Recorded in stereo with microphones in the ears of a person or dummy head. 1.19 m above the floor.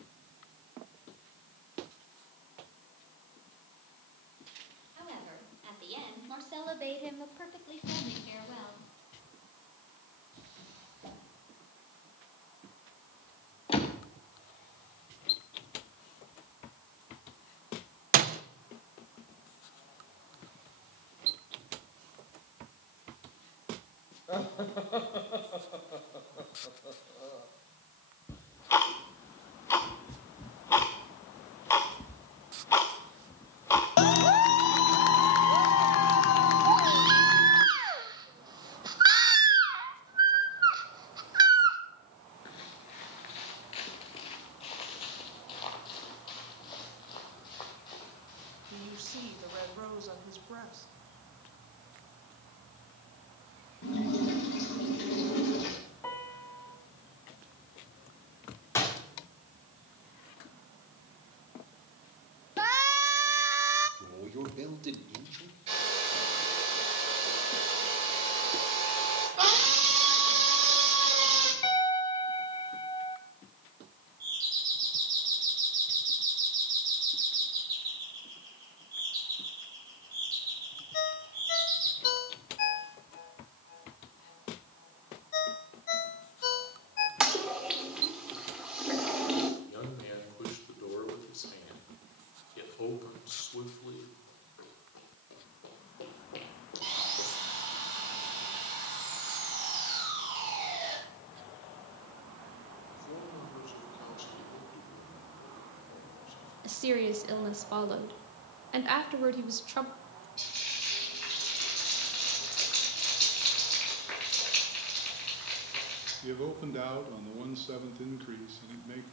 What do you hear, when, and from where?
5.0 s a woman speaking: 35° right (ahead or behind), 4.5 m; by 8.8 s 90° left, 2 m
7.8 s an explosion: 60° left (ahead or behind), 0.6 m
10.3 s a drawer: 40° right (ahead or behind), 8.5 m
13.7 s a door slam: 25° left (ahead or behind), 1.3 m
18.1 s a door slam: 45° right (ahead or behind), 0.6 m
24.3 s laughter: 15° left (ahead or behind), 1.5 m
28.3 s ticking: 10° left (ahead or behind), 0.7 m
34.0 s a clap: 75° left (ahead or behind), 0.7 m
36.6 s a baby crying: 20° right (ahead or behind), 0.7 m
42.5 s footsteps: 20° left (ahead or behind), 1.2 m; by 49.7 s 25° left (ahead or behind), 5 m
48.7 s a woman speaking: 70° right (ahead or behind), 1.6 m
53.8 s a splash: 60° left (ahead or behind), 4 m
56.0 s a piano: 15° left (ahead or behind), 1.6 m
58.8 s a door slam: 15° left (ahead or behind), 2 m
62.6 s a shout: 15° right (ahead or behind), 0.8 m
64.0 s a man speaking: 35° right (ahead or behind), 2 m
65.7 s a hair dryer: 30° right (ahead or behind), 8 m
69.4 s a scream: 35° right (ahead or behind), 4.5 m
71.6 s a piano: 20° left (ahead or behind), 1.2 m
74.2 s a doorbell: 15° right (ahead or behind), 9.5 m
80.9 s a ringtone: 50° left (ahead or behind), 0.8 m
87.2 s a toilet flushing: 5° right (ahead or behind), 2 m
89.6 s a man speaking: 65° left (ahead or behind), 3 m
94.3 s running footsteps: 65° left (ahead or behind), 4 m
96.8 s sawing: 45° right (ahead or behind), 7.5 m
102.9 s a man speaking: 80° left, 4 m
106.6 s a woman speaking: 80° right, 0.9 m
110.4 s frying: 5° left (ahead or behind), 8.5 m
116.2 s a man speaking: 35° right (ahead or behind), 1.3 m